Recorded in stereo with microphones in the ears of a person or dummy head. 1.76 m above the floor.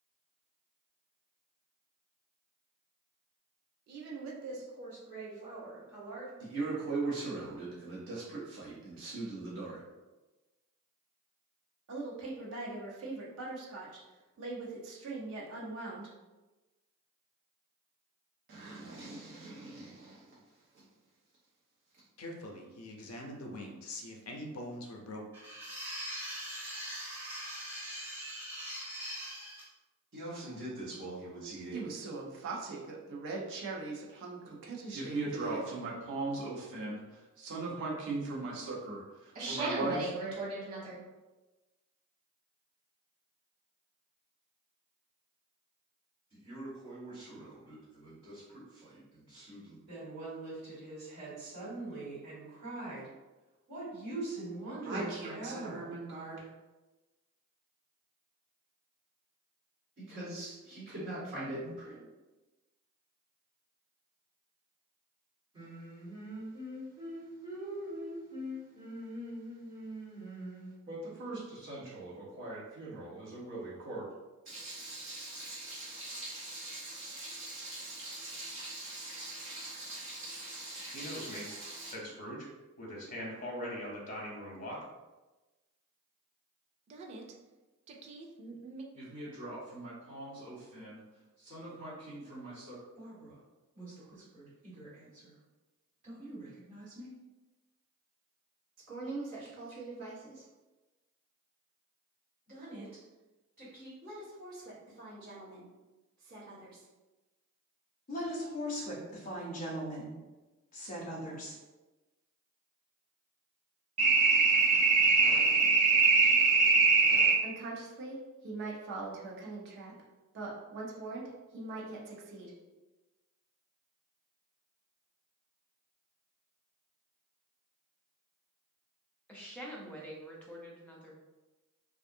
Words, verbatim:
The Iroquois were surrounded in a desperate fight ensued in the dark. He often did this while he was He was eating. so emphatic at the red cherries that hung Give coquettishly me a in the drop air. till my palms O Finn, son of my king for my succor, "A for my sham wedding," life retorted another. The Iroquois were surrounded and a desperate fight ensued in Then one lifted his head suddenly and cried, "What use in "I wandering can't," said forever?" Ermengarde. Because he could not find it in print. But the first essential of a quiet funeral is a willing corpse. "He knows me," said Scrooge, with his hand already on the dining-room lock. Give me a draught from my palms, O Finn, son of my king for my succor. "Barbara," was the whispered, eager answer. "Don't you recognize me?" Scorning such paltry devices. "Done it, to keep—" "Let us horsewhip the fine gentleman," said others. "Let us horsewhip the fine gentleman," said others. Unconsciously, he might fall into a cunning trap, but once warned, he might yet succeed. "A sham wedding," retorted another.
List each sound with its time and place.
3.9 s a woman speaking: 55° right (ahead or behind), 0.8 m; by 6.3 s 5° right (ahead or behind), 1.7 m
6.4 s a man speaking: 80° right, 0.8 m
11.9 s a woman speaking: 85° right, 0.8 m
18.5 s a zipper: 50° right (ahead or behind), 0.9 m
22.2 s a man speaking: 80° left, 0.5 m
25.3 s cutlery clinking: 30° right (ahead or behind), 1.9 m
30.1 s a man speaking: 65° right (ahead or behind), 1.3 m
31.7 s a woman speaking: 70° right (ahead or behind), 0.6 m
34.9 s a man speaking: 75° right (ahead or behind), 0.9 m
39.4 s a woman speaking: 50° right (ahead or behind), 1.4 m
46.3 s a man speaking: 35° right (ahead or behind), 1.4 m
49.9 s a woman speaking: 55° right (ahead or behind), 1.9 m
54.8 s a woman speaking: 70° right (ahead or behind), 0.9 m
60.0 s a man speaking: 65° right (ahead or behind), 1.9 m
65.5 s singing: 30° right (ahead or behind), 1.5 m
70.9 s a man speaking: 60° right (ahead or behind), 1.1 m
74.5 s a running tap: 45° right (ahead or behind), 1.6 m
80.9 s a man speaking: 50° left (ahead or behind), 0.6 m
86.9 s a woman speaking: 40° right (ahead or behind), 0.5 m
88.9 s a man speaking: 50° right (ahead or behind), 1.6 m
93.0 s a woman speaking: 45° right (ahead or behind), 1.7 m
98.8 s a woman speaking: 50° right (ahead or behind), 1.2 m
102.5 s a woman speaking: 50° right (ahead or behind), 1.8 m
104.0 s a woman speaking: 60° right (ahead or behind), 1.1 m
108.1 s a woman speaking: 40° left (ahead or behind), 0.7 m
114.0 s an alarm: 35° right (ahead or behind), 1.3 m
117.4 s a woman speaking: 65° right (ahead or behind), 0.7 m
129.3 s a woman speaking: 5° left (ahead or behind), 0.5 m